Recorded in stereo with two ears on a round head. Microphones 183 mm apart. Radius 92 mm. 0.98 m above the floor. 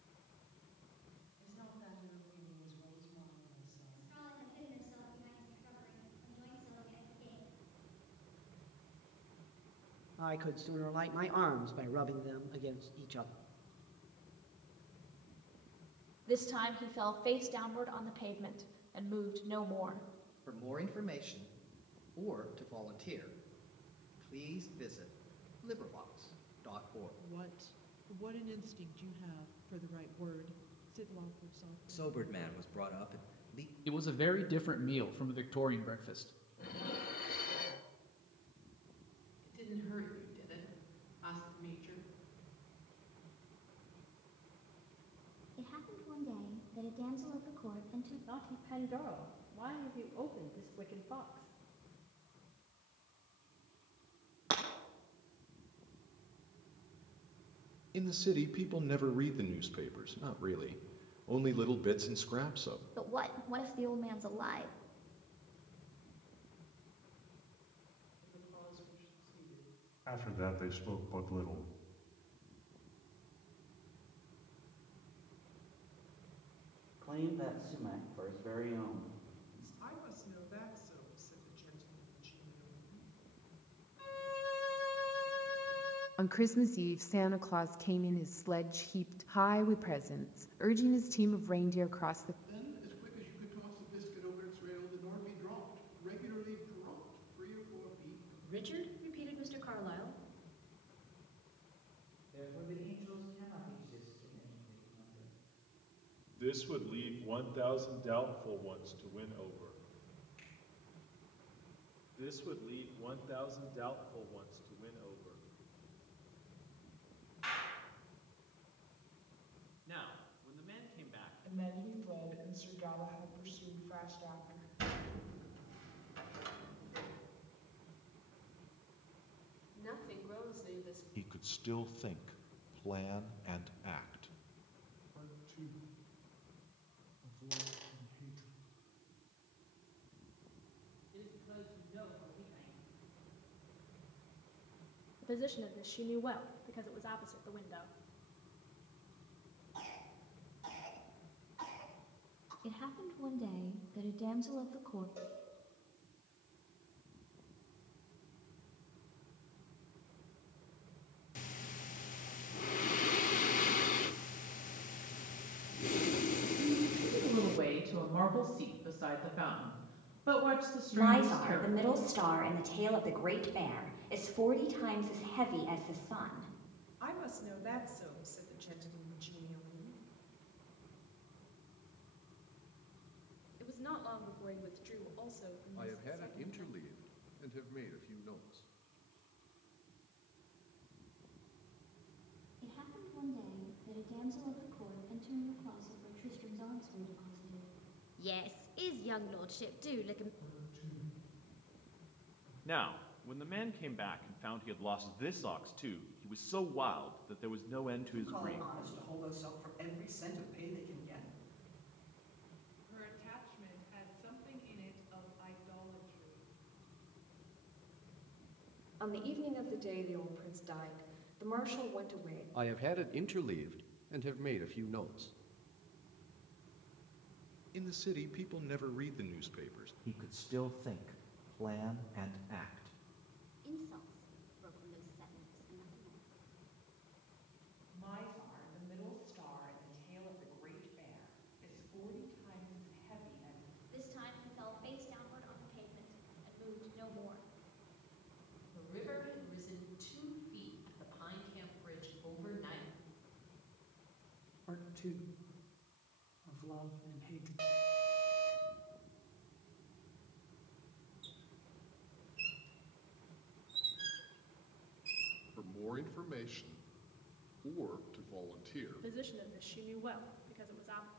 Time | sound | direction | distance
1.4 | a woman speaking | 40° left (ahead or behind) | 6 m
3.9 | a woman speaking | 45° left (ahead or behind) | 9.5 m
10.2 | a man speaking | 55° right (ahead or behind) | 1.0 m
16.3 | a woman speaking | 20° right (ahead or behind) | 1.6 m
20.5 | a man speaking | 5° right (ahead or behind) | 1.6 m
27.2 | a woman speaking | 35° right (ahead or behind) | 1.0 m
31.9 | a man speaking | 50° left (ahead or behind) | 1.2 m
33.9 | a man speaking | 25° left (ahead or behind) | 0.8 m
36.6 | dishes clattering | 45° left (ahead or behind) | 0.8 m
39.4 | a woman speaking | 40° left (ahead or behind) | 6 m
45.6 | a woman speaking | 10° right (ahead or behind) | 1.6 m
48.3 | a woman speaking | 20° right (ahead or behind) | 1.5 m
54.5 | breaking glass | 55° right (ahead or behind) | 3.5 m
57.9 | a man speaking | 25° right (ahead or behind) | 0.9 m
63.0 | a woman speaking | 10° right (ahead or behind) | 1.3 m
68.2 | a woman speaking | 45° left (ahead or behind) | 4.5 m
70.1 | a man speaking | 20° left (ahead or behind) | 1.9 m
77.0 | a man speaking | 25° right (ahead or behind) | 2.5 m
79.8 | a woman speaking | 60° left (ahead or behind) | 3.5 m
84.0 | a violin | 75° left (ahead or behind) | 1.1 m
86.2 | a woman speaking | 15° left (ahead or behind) | 0.6 m
92.5 | a man speaking | 75° right (ahead or behind) | 3.5 m
98.4 | a woman speaking | 70° right (ahead or behind) | 3 m
102.3 | a man speaking | 15° right (ahead or behind) | 5.5 m
106.4 | a man speaking | 30° right (ahead or behind) | 2.5 m
110.4 | a finger snap | 5° left (ahead or behind) | 8 m
112.2 | a man speaking | 15° right (ahead or behind) | 2 m
117.4 | a clap | centre (ahead or behind) | 9.5 m
119.9 | a man speaking | 75° right (ahead or behind) | 2 m
121.4 | a woman speaking | 80° right | 9 m
124.8 | a sliding door | 75° right (ahead or behind) | 3 m
129.7 | a woman speaking | 5° left (ahead or behind) | 4 m
131.2 | a man speaking | 30° left (ahead or behind) | 0.6 m
135.1 | a man speaking | 25° right (ahead or behind) | 3.5 m
137.5 | a dropped coin | 5° right (ahead or behind) | 2.0 m
141.1 | a man speaking | 55° right (ahead or behind) | 3.5 m
145.2 | a woman speaking | 15° left (ahead or behind) | 1.2 m
149.7 | a cough | 80° right | 8 m
152.6 | a woman speaking | 5° right (ahead or behind) | 1.4 m
155.2 | a cowbell | 15° right (ahead or behind) | 5.5 m
161.3 | breathing | 40° left (ahead or behind) | 0.5 m
166.6 | a woman speaking | 55° right (ahead or behind) | 2 m
170.9 | a woman speaking | 20° right (ahead or behind) | 3 m
177.0 | a woman speaking | 65° right (ahead or behind) | 3 m
183.6 | a woman speaking | 65° left (ahead or behind) | 1.6 m
185.8 | a man speaking | 55° left (ahead or behind) | 1.2 m
192.6 | a woman speaking | 25° right (ahead or behind) | 5 m
198.2 | a woman speaking | 60° left (ahead or behind) | 0.8 m
200.4 | a man speaking | 45° left (ahead or behind) | 7 m
202.7 | a man speaking | 10° left (ahead or behind) | 0.8 m
208.1 | a man speaking | 10° right (ahead or behind) | 5.5 m
212.9 | a woman speaking | 45° right (ahead or behind) | 4.5 m
219.0 | a woman speaking | 25° right (ahead or behind) | 3 m
222.5 | a man speaking | 35° right (ahead or behind) | 0.7 m
227.7 | a man speaking | 60° right (ahead or behind) | 0.8 m
230.1 | a man speaking | 15° right (ahead or behind) | 0.9 m
233.6 | a woman speaking | 30° right (ahead or behind) | 3 m
237.9 | a woman speaking | 5° left (ahead or behind) | 8 m
243.9 | a woman speaking | 70° right (ahead or behind) | 3 m
248.7 | a woman speaking | 15° left (ahead or behind) | 8.5 m
254.7 | a man speaking | 15° left (ahead or behind) | 2.5 m
257.6 | an alarm | 50° right (ahead or behind) | 4.5 m
261.2 | a squeak | 30° right (ahead or behind) | 0.6 m
265.6 | a man speaking | centre (ahead or behind) | 1.4 m
269.0 | a woman speaking | 45° right (ahead or behind) | 1.8 m